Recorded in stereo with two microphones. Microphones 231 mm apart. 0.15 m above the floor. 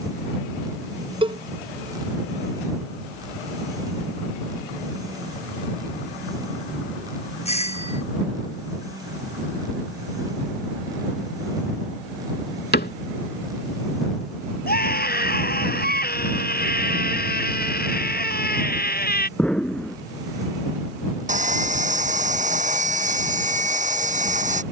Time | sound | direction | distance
1.2 | a cowbell | 25° right (ahead or behind) | ?
7.5 | a doorbell | 25° left (ahead or behind) | ?
12.7 | a cupboard door | 45° left (ahead or behind) | ?
14.7 | a scream | 40° left (ahead or behind) | ?
19.4 | an explosion | 5° left (ahead or behind) | ?
21.3 | sawing | 30° right (ahead or behind) | ?